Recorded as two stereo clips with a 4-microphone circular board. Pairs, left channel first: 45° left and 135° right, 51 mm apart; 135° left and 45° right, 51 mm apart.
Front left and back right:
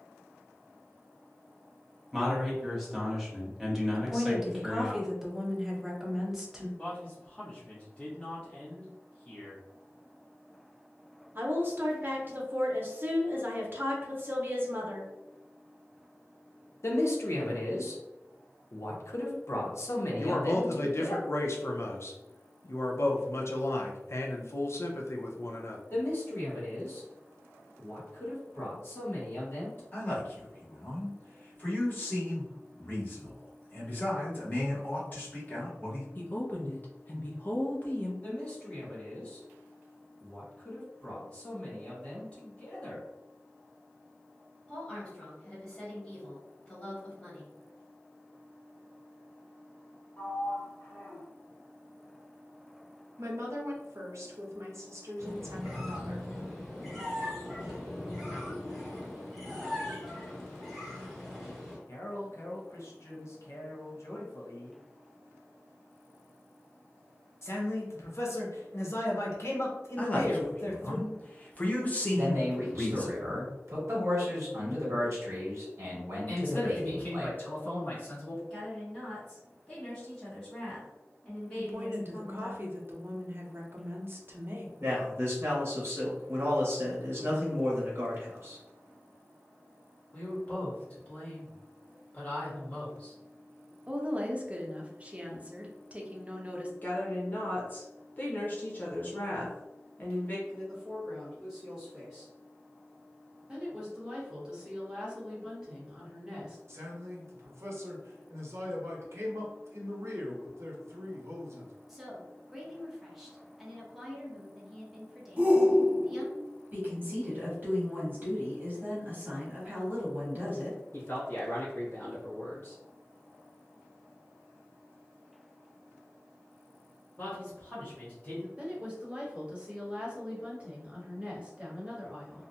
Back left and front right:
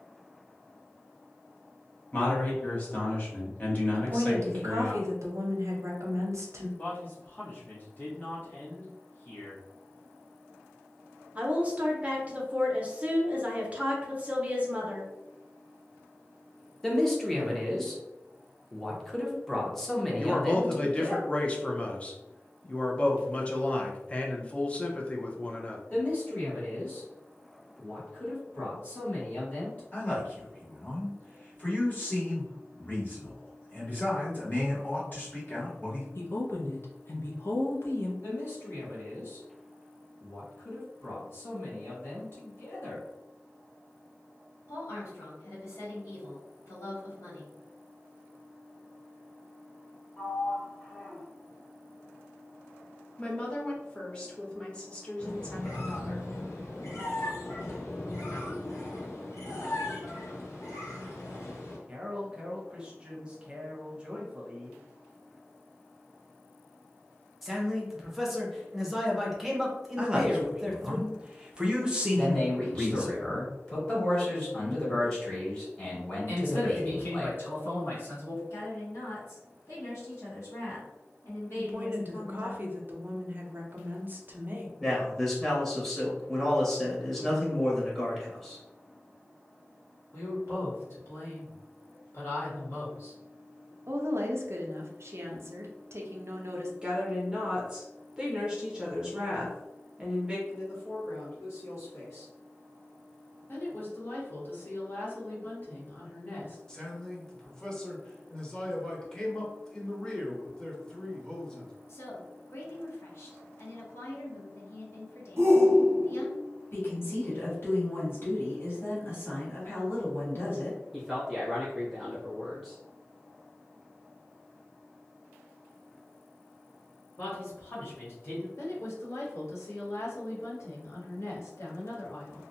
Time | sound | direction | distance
2.1 | a man speaking | 140° left | 0.9 m
3.9 | a woman speaking | 50° right | 0.7 m
6.8 | a man speaking | 100° left | 0.9 m
11.3 | a woman speaking | 100° right | 0.7 m
16.8 | a man speaking | 55° left | 0.7 m
20.2 | a man speaking | 70° left | 0.5 m
25.9 | a man speaking | 85° left | 1.3 m
29.9 | a man speaking | 90° left | 1.3 m
36.1 | a woman speaking | 100° left | 0.7 m
38.2 | a man speaking | 105° left | 1.6 m
44.7 | a woman speaking | 115° left | 1.3 m
50.2 | a sliding door | 75° left | 1.3 m
53.2 | a woman speaking | 160° right | 0.8 m
55.2 | a squeak | 135° left | 0.8 m
61.9 | a man speaking | 25° left | 0.8 m
67.4 | a man speaking | 40° left | 0.8 m
70.0 | a man speaking | 15° left | 0.6 m
72.1 | a man speaking | 160° right | 1.1 m
76.3 | a man speaking | 100° left | 1.6 m
78.5 | a woman speaking | 120° left | 1.3 m
81.5 | a woman speaking | 95° right | 0.5 m
84.8 | a man speaking | 150° right | 1.0 m
90.1 | a woman speaking | 100° left | 1.3 m
93.9 | a woman speaking | 70° right | 0.5 m
96.8 | a woman speaking | 20° left | 0.7 m
100.5 | a woman speaking | 140° left | 1.1 m
103.5 | a woman speaking | 155° left | 1.0 m
106.7 | a man speaking | 150° right | 0.8 m
111.9 | a woman speaking | 140° left | 0.8 m
115.4 | a shout | 75° right | 1.0 m
116.7 | a woman speaking | 175° left | 1.1 m
120.9 | a man speaking | 35° left | 0.9 m
127.2 | a man speaking | 110° left | 1.4 m
128.6 | a woman speaking | 155° left | 1.0 m